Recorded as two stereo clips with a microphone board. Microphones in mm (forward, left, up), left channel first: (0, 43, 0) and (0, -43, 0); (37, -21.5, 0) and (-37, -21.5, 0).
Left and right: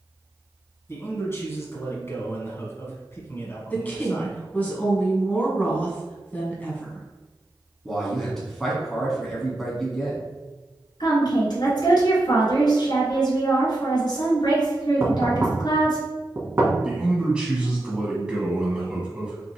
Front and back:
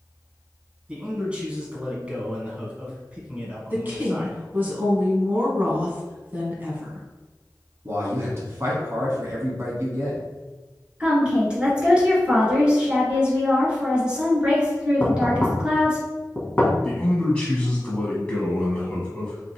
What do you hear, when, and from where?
0.9 s a man speaking: 120° left, 1.6 m
3.7 s a woman speaking: 145° left, 1.5 m
7.8 s a man speaking: 175° left, 1.6 m
11.0 s a woman speaking: 105° left, 2.0 m
15.0 s knocking: 50° right, 1.2 m
16.8 s a man speaking: 40° right, 1.1 m